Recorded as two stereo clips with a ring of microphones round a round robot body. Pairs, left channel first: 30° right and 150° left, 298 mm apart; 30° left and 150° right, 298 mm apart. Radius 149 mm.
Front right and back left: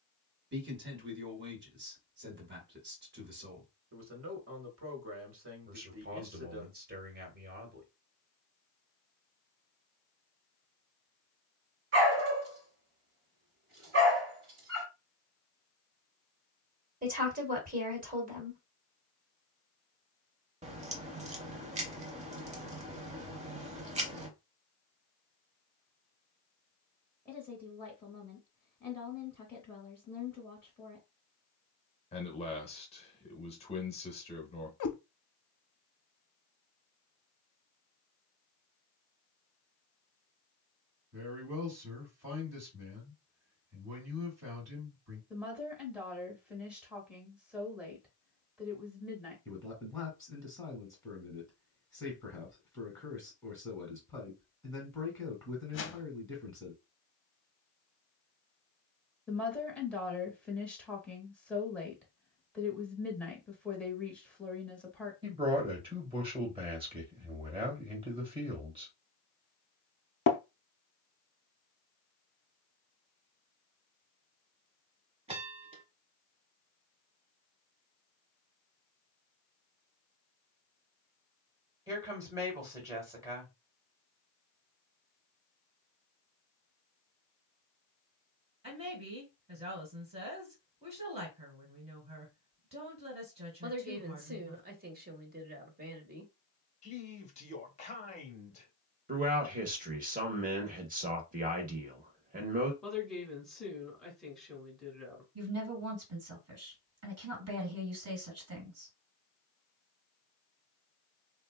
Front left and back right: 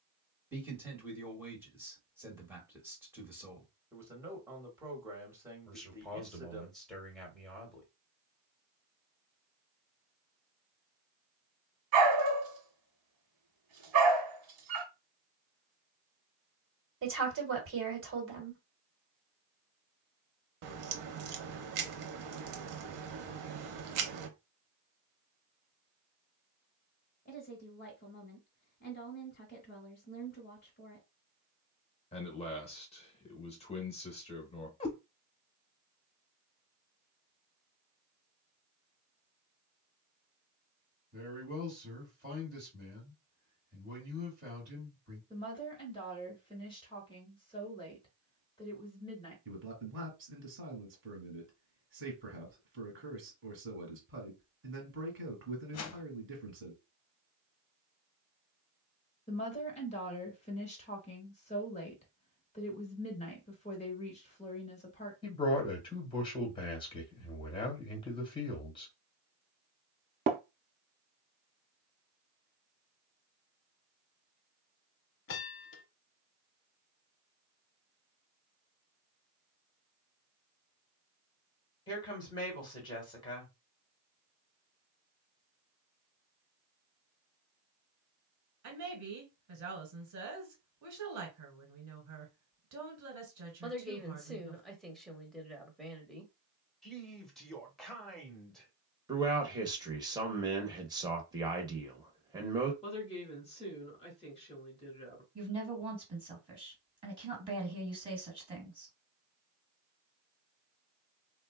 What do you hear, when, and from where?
0.5 s a man speaking: 135° left, 1.3 m
3.9 s a man speaking: 130° left, 1.2 m
5.7 s a man speaking: 120° left, 1.3 m
11.9 s a dog barking: 160° right, 1.1 m
17.0 s a woman speaking: 160° right, 1.6 m
20.6 s a crack: 145° right, 0.7 m
27.2 s a woman speaking: 45° left, 1.1 m
32.1 s a man speaking: straight ahead, 1.0 m
34.8 s a cat meowing: 40° right, 0.7 m
41.1 s a man speaking: 175° left, 1.9 m
45.3 s a woman speaking: 70° left, 1.4 m
49.5 s a man speaking: 115° right, 1.2 m
55.7 s a whoosh: 10° left, 0.6 m
59.3 s a woman speaking: 50° left, 1.1 m
65.2 s a man speaking: 90° left, 1.4 m
70.3 s tapping: 90° right, 0.5 m
75.3 s a bell: 80° left, 0.6 m
81.9 s a woman speaking: 85° left, 1.5 m
88.6 s a woman speaking: 145° right, 1.7 m
93.6 s a woman speaking: 120° left, 1.0 m
96.8 s a man speaking: 55° right, 1.0 m
99.1 s a man speaking: 150° left, 0.9 m
102.8 s a woman speaking: 55° left, 1.5 m
105.3 s a woman speaking: 145° left, 2.0 m